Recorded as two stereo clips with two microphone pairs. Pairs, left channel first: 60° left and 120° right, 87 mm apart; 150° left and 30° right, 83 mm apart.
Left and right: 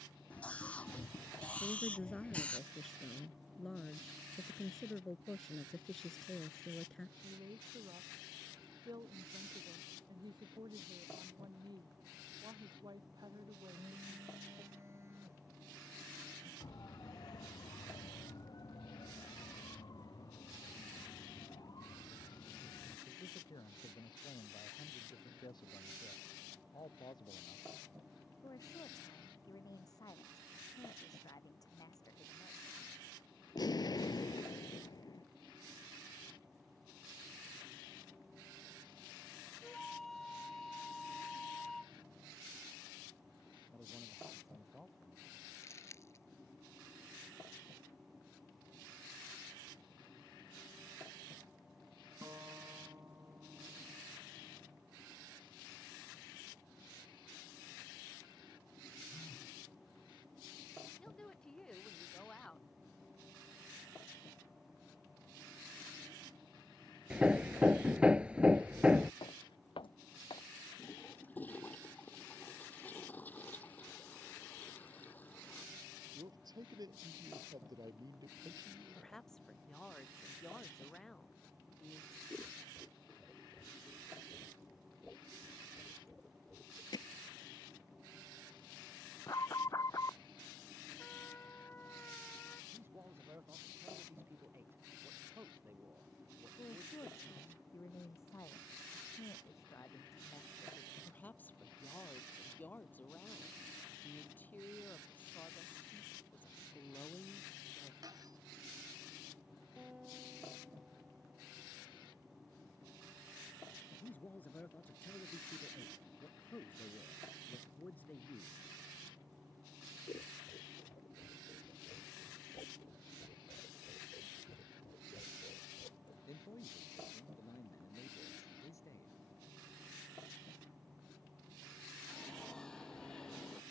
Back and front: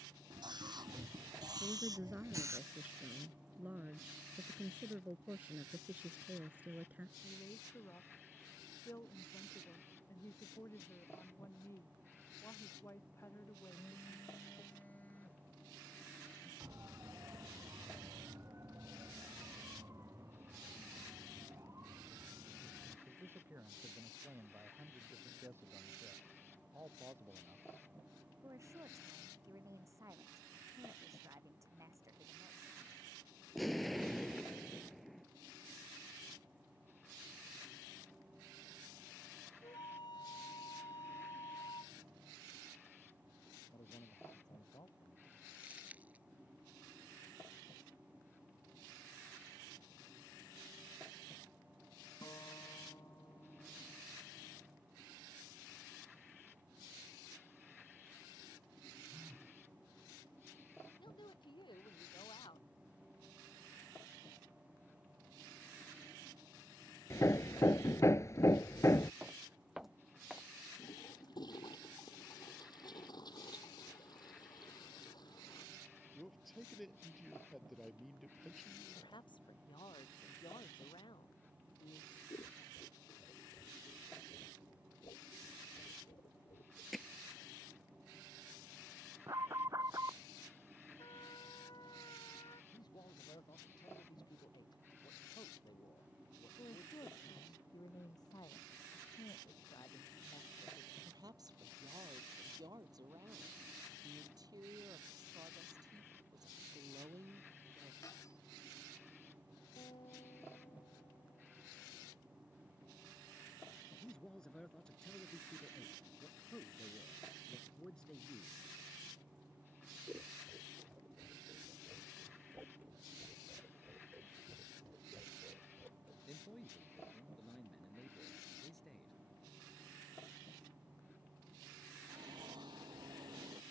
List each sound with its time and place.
0.3 s a scream: 15° right; by 2.6 s 10° right
1.6 s a woman speaking: 20° right
7.2 s a woman speaking: 155° right
13.6 s a phone buzzing: 155° right
16.6 s a siren: 20° left
23.1 s a man speaking: 30° left
28.4 s a woman speaking: 15° left
33.5 s an explosion: 60° left
39.6 s a flute: 145° left
43.7 s a man speaking: 150° left
45.5 s crumpling: 30° left
52.2 s a guitar: 175° right
59.1 s a phone buzzing: 15° left
61.0 s a woman speaking: 140° left
67.1 s hammering: 170° left
69.2 s footsteps: 40° left; by 70.4 s 60° left
70.8 s a toilet flushing: 130° left
76.2 s a man speaking: 120° right
79.0 s a woman speaking: 145° left
82.3 s scissors: 150° left
86.9 s hammering: 60° left
89.3 s an alarm: 10° left
91.0 s a trumpet: 125° left
92.7 s a man speaking: 175° left
96.6 s a woman speaking: 115° left
101.0 s a woman speaking: 5° right
108.0 s cutlery clinking: 165° right
109.8 s a guitar: 165° left
114.0 s a man speaking: 85° left
120.1 s scissors: 40° left
126.2 s a man speaking: 65° left
132.1 s a bird: 20° right